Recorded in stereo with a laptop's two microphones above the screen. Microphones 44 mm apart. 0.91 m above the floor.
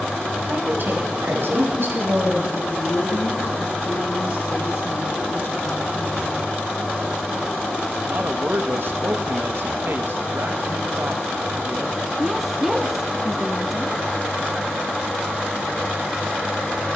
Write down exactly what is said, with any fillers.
Eccoci, okay, se non fossi laureata in economia, nonostante Not a word was spoken as his face gradually softened. Yes, yes, continued Jack.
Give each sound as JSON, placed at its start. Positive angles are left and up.
{"t": 0.5, "sound": "a woman speaking", "side_deg": -55, "distance_m": 7.0}
{"t": 2.5, "sound": "a woman speaking", "side_deg": 80, "distance_m": 10.0}
{"t": 8.1, "sound": "a man speaking", "side_deg": -55, "distance_m": 1.3}
{"t": 12.2, "sound": "a woman speaking", "side_deg": -5, "distance_m": 1.8}